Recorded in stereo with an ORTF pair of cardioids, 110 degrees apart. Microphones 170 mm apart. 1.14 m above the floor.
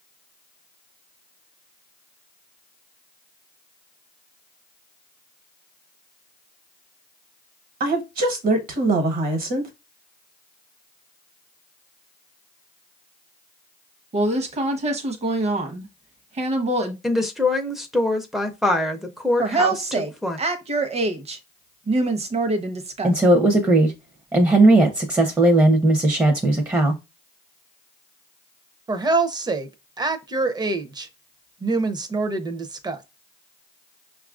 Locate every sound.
7.8 s a woman speaking: 60° right, 1.2 m
14.1 s a woman speaking: 40° right, 0.9 m
17.0 s a woman speaking: straight ahead, 0.5 m
19.4 s a woman speaking: 40° right, 0.8 m
23.0 s a woman speaking: 15° right, 0.6 m
28.9 s a woman speaking: 25° right, 0.6 m